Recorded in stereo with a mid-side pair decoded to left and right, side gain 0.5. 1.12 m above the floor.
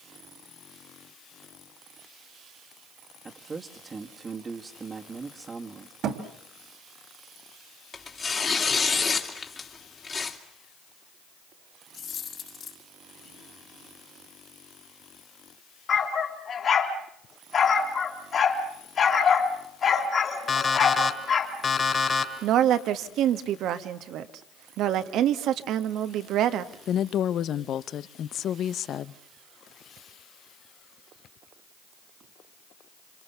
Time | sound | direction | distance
3.2 | a man speaking | 30° right | 1.8 m
6.0 | a thud | 65° right | 2.5 m
7.9 | tearing paper | 35° left | 2.5 m
11.9 | a dropped coin | 55° left | 5 m
15.9 | a dog barking | 45° left | 3.5 m
20.5 | an alarm clock | 35° left | 3.5 m
22.4 | a woman speaking | 70° right | 1.4 m
26.9 | a woman speaking | 60° left | 0.8 m